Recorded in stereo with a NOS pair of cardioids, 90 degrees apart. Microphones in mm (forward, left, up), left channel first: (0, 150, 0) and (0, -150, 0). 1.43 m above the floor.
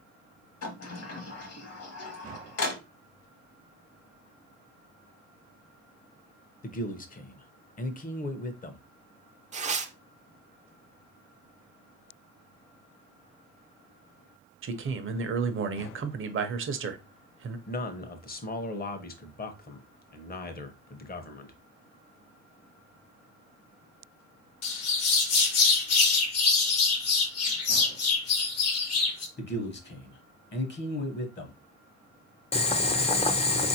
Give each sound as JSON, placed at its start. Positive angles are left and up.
{"t": 0.6, "sound": "a sliding door", "azimuth_deg": 55, "distance_m": 1.3}
{"t": 6.6, "sound": "a man speaking", "azimuth_deg": 30, "distance_m": 0.7}
{"t": 9.5, "sound": "tearing paper", "azimuth_deg": -25, "distance_m": 0.5}
{"t": 14.6, "sound": "a man speaking", "azimuth_deg": -45, "distance_m": 0.7}
{"t": 17.7, "sound": "a man speaking", "azimuth_deg": 30, "distance_m": 0.8}
{"t": 24.6, "sound": "a bird", "azimuth_deg": 55, "distance_m": 1.0}
{"t": 29.4, "sound": "a man speaking", "azimuth_deg": 40, "distance_m": 1.0}
{"t": 32.5, "sound": "boiling", "azimuth_deg": 20, "distance_m": 0.6}